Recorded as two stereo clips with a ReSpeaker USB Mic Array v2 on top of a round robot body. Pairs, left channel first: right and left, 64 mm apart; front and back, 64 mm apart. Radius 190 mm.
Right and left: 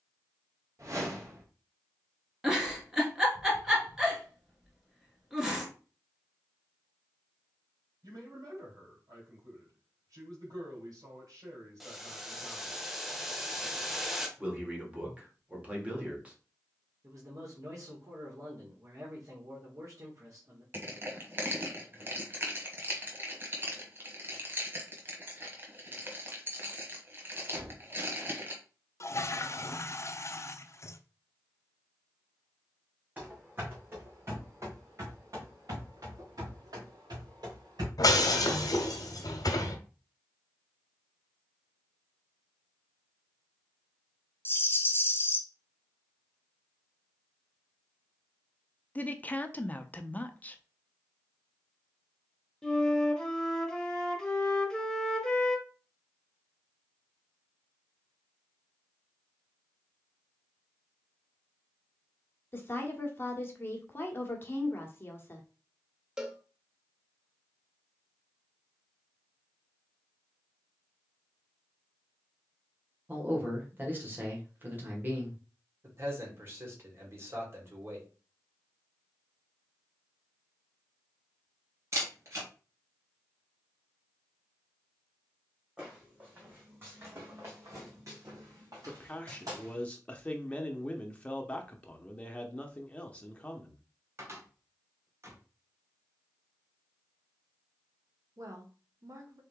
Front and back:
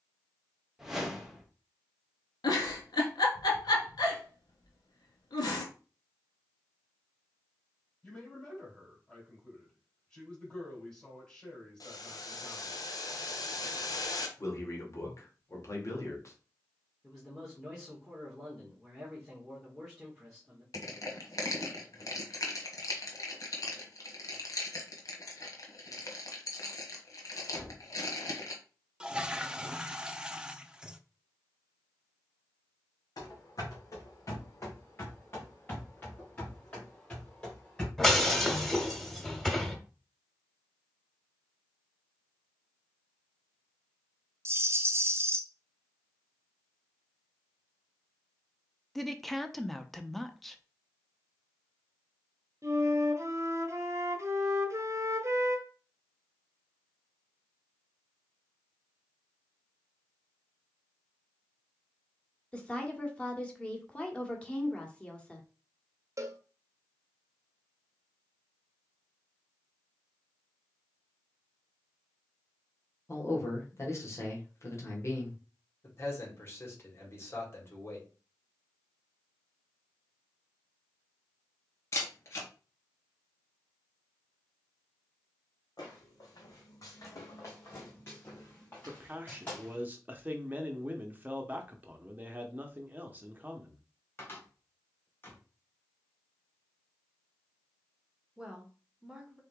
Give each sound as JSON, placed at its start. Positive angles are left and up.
{"t": 0.8, "sound": "a whoosh", "azimuth_deg": 95, "distance_m": 1.9}
{"t": 2.4, "sound": "a giggle", "azimuth_deg": 10, "distance_m": 1.2}
{"t": 8.0, "sound": "a man speaking", "azimuth_deg": 75, "distance_m": 3.0}
{"t": 11.8, "sound": "boiling", "azimuth_deg": 5, "distance_m": 1.0}
{"t": 14.4, "sound": "a man speaking", "azimuth_deg": 25, "distance_m": 2.0}
{"t": 17.0, "sound": "a man speaking", "azimuth_deg": 85, "distance_m": 1.9}
{"t": 20.7, "sound": "crushing", "azimuth_deg": 35, "distance_m": 1.1}
{"t": 27.5, "sound": "a gunshot", "azimuth_deg": 90, "distance_m": 2.0}
{"t": 29.0, "sound": "a toilet flushing", "azimuth_deg": -105, "distance_m": 0.7}
{"t": 33.2, "sound": "running footsteps", "azimuth_deg": 25, "distance_m": 1.8}
{"t": 38.0, "sound": "breaking glass", "azimuth_deg": -85, "distance_m": 1.4}
{"t": 44.5, "sound": "a rattle", "azimuth_deg": -140, "distance_m": 0.9}
{"t": 49.0, "sound": "a woman speaking", "azimuth_deg": -85, "distance_m": 0.9}
{"t": 52.6, "sound": "a flute", "azimuth_deg": -170, "distance_m": 1.1}
{"t": 62.5, "sound": "a woman speaking", "azimuth_deg": -60, "distance_m": 1.7}
{"t": 66.2, "sound": "a cowbell", "azimuth_deg": 165, "distance_m": 1.2}
{"t": 73.1, "sound": "a man speaking", "azimuth_deg": 35, "distance_m": 2.0}
{"t": 75.8, "sound": "a man speaking", "azimuth_deg": 45, "distance_m": 2.5}
{"t": 81.9, "sound": "a camera shutter", "azimuth_deg": 45, "distance_m": 2.0}
{"t": 85.8, "sound": "footsteps", "azimuth_deg": 15, "distance_m": 1.9}
{"t": 88.9, "sound": "a man speaking", "azimuth_deg": -145, "distance_m": 1.0}
{"t": 94.2, "sound": "a cupboard door", "azimuth_deg": 50, "distance_m": 1.8}
{"t": 98.4, "sound": "a woman speaking", "azimuth_deg": 105, "distance_m": 1.4}